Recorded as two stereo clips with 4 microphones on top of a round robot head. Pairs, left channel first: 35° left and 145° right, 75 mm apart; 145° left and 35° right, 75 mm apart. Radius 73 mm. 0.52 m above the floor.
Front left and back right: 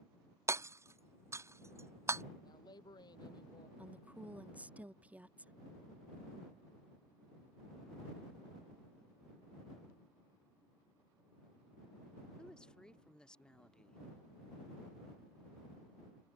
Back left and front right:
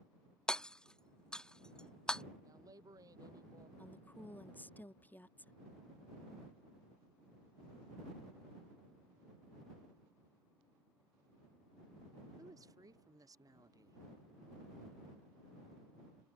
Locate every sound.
0.5 s hammering: 145° right
2.4 s a woman speaking: 5° left
3.8 s a woman speaking: 170° left
12.4 s a woman speaking: 40° right